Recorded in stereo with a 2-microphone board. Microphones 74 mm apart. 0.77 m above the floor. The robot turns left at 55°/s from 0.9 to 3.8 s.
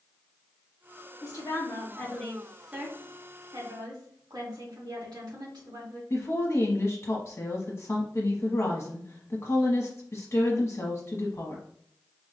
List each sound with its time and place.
1.2 s a woman speaking: 70° left, 2 m; by 6.0 s 75° right, 2 m
6.1 s a woman speaking: 35° left (ahead or behind), 1.0 m